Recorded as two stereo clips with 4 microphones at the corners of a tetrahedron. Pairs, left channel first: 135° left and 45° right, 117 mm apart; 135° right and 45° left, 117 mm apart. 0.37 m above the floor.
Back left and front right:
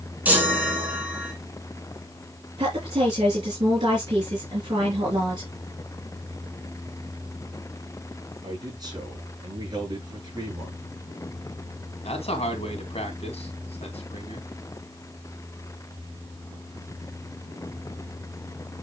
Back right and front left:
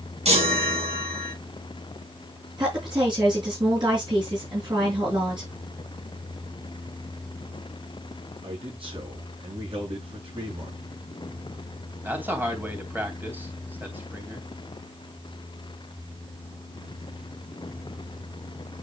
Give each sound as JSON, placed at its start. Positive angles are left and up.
{"t": 0.2, "sound": "a chime", "azimuth_deg": 30, "distance_m": 3.5}
{"t": 2.6, "sound": "a woman speaking", "azimuth_deg": 0, "distance_m": 4.0}
{"t": 8.4, "sound": "a man speaking", "azimuth_deg": 5, "distance_m": 6.0}
{"t": 12.0, "sound": "a man speaking", "azimuth_deg": 115, "distance_m": 3.0}